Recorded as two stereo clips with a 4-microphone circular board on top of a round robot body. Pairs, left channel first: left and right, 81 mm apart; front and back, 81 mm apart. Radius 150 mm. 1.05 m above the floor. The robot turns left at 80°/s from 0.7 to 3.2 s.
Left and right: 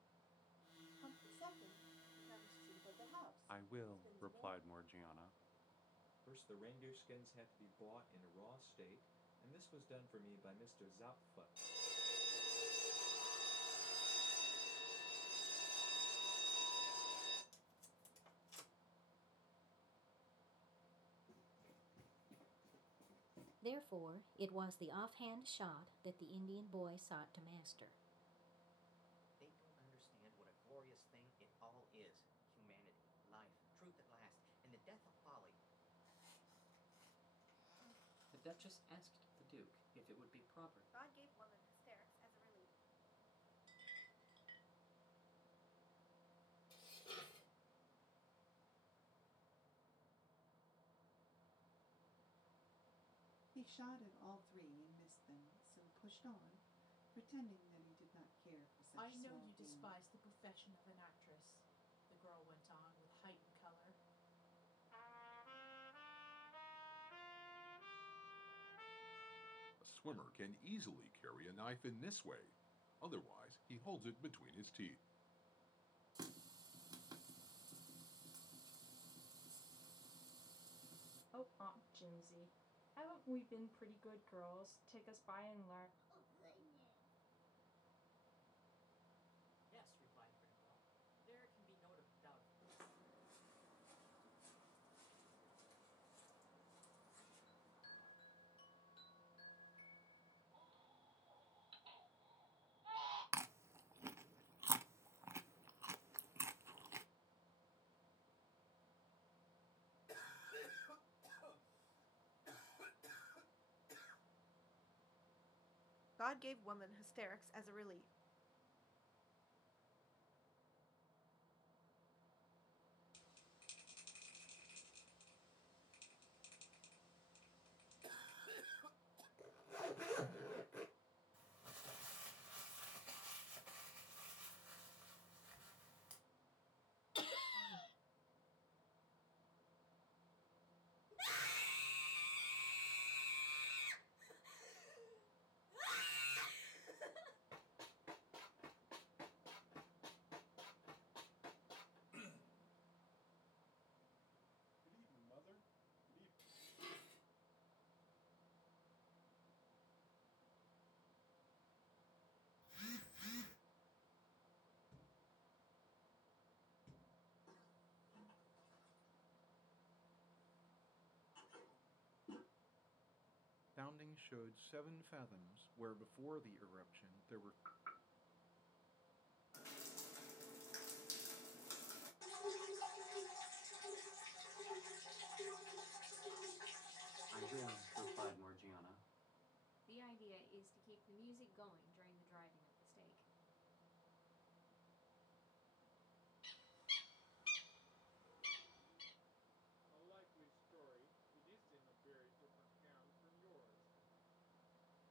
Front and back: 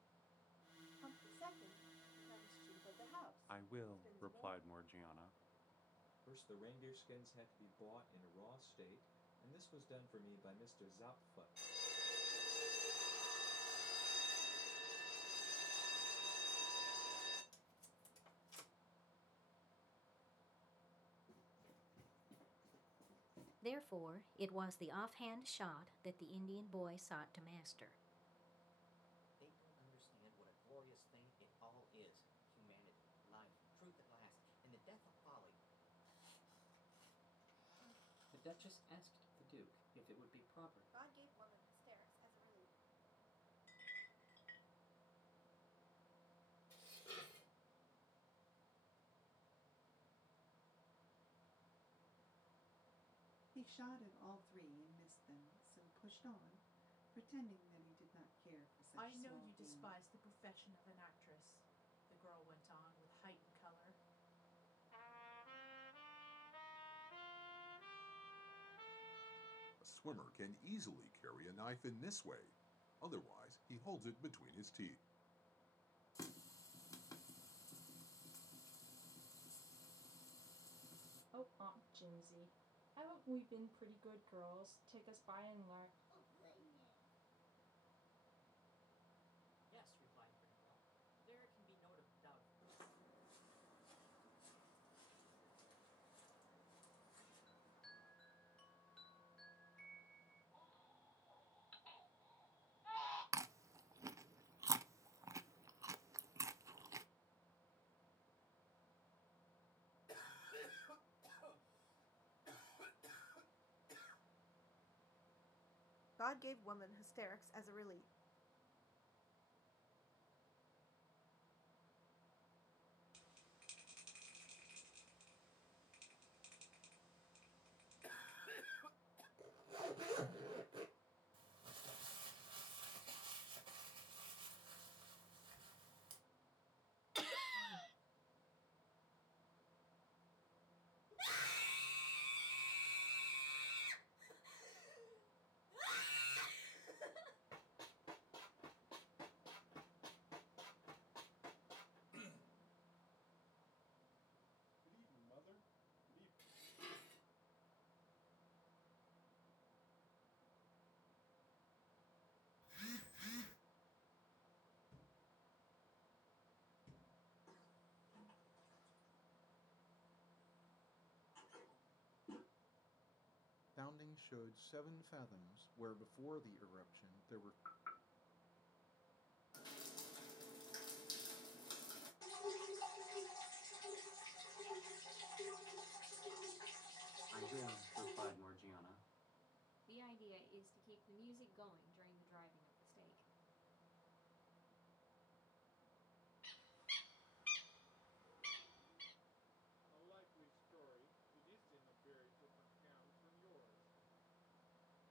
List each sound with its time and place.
1.0 s a woman speaking: 100° left, 1.0 m; by 4.5 s 75° right, 1.0 m
3.5 s a man speaking: 45° left, 0.6 m
6.3 s a man speaking: 20° left, 1.1 m
11.6 s a bell: 90° left, 1.2 m
17.5 s tape being pulled: 40° left, 2.5 m
21.3 s running footsteps: 40° left, 3 m; by 23.5 s 60° left, 1.5 m
23.6 s a woman speaking: 90° right, 0.6 m
29.4 s a man speaking: 10° right, 1.3 m
36.0 s a squeak: 35° left, 1.7 m
38.3 s a man speaking: 5° left, 2 m
40.9 s a woman speaking: 160° left, 0.9 m
43.7 s a clink: 70° right, 0.7 m
46.7 s dishes clattering: 60° left, 3 m
53.5 s a woman speaking: 60° left, 3 m
59.0 s a woman speaking: 55° left, 1.3 m
64.9 s a trumpet: 25° left, 2 m
69.8 s a man speaking: 25° left, 0.6 m
76.2 s a running tap: 50° right, 0.7 m
81.3 s a woman speaking: 160° left, 0.8 m
86.0 s a woman speaking: 10° left, 1.9 m
89.7 s a man speaking: 30° left, 2.5 m
92.6 s footsteps: 10° right, 1.1 m; by 98.1 s 35° left, 3.5 m
97.5 s a chime: 80° left, 0.8 m
100.5 s a baby crying: 75° right, 1.1 m
103.3 s chewing: 140° right, 0.5 m
110.1 s a cough: 35° left, 3 m
116.2 s a woman speaking: 10° left, 0.7 m
123.1 s a bell: 100° left, 1.0 m
128.0 s a cough: 70° right, 0.6 m
129.4 s a zipper: 155° left, 1.3 m
131.3 s crumpling: 165° right, 0.6 m
137.2 s laughter: 90° left, 0.6 m
141.1 s a scream: 40° left, 3 m
147.5 s running footsteps: 45° right, 1.4 m; by 152.0 s 60° left, 2.5 m
152.1 s throat clearing: 30° left, 1.9 m
154.8 s a man speaking: 35° left, 2 m
156.4 s dishes clattering: 70° left, 1.5 m
162.6 s a phone buzzing: 65° left, 2.0 m
164.9 s a thud: 15° left, 2.5 m
167.5 s a toilet flushing: 60° left, 2.0 m
173.8 s a man speaking: 25° right, 0.6 m
177.7 s knocking: 50° left, 2 m
179.5 s dripping: 35° left, 1.7 m
182.2 s dripping: 40° left, 1.2 m
187.3 s a man speaking: 45° left, 1.9 m
189.9 s a woman speaking: 35° left, 1.9 m
196.4 s a bird: 70° left, 1.2 m
199.9 s a woman speaking: 45° left, 2.5 m